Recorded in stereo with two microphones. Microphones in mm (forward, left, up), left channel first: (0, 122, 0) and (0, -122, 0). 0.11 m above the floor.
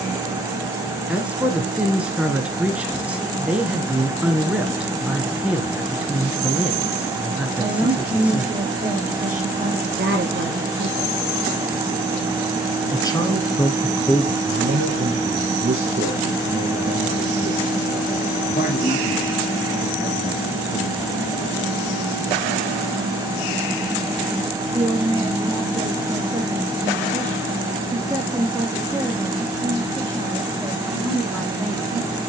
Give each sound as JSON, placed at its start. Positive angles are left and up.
{"t": 1.1, "sound": "a man speaking", "side_deg": -5, "distance_m": 1.2}
{"t": 7.6, "sound": "a woman speaking", "side_deg": -35, "distance_m": 3.0}
{"t": 9.9, "sound": "a woman speaking", "side_deg": -45, "distance_m": 2.5}
{"t": 12.9, "sound": "a man speaking", "side_deg": 15, "distance_m": 1.1}
{"t": 14.4, "sound": "a man speaking", "side_deg": -65, "distance_m": 3.0}
{"t": 18.5, "sound": "a man speaking", "side_deg": 40, "distance_m": 1.6}
{"t": 24.7, "sound": "a woman speaking", "side_deg": -20, "distance_m": 1.9}
{"t": 30.9, "sound": "a woman speaking", "side_deg": -70, "distance_m": 4.5}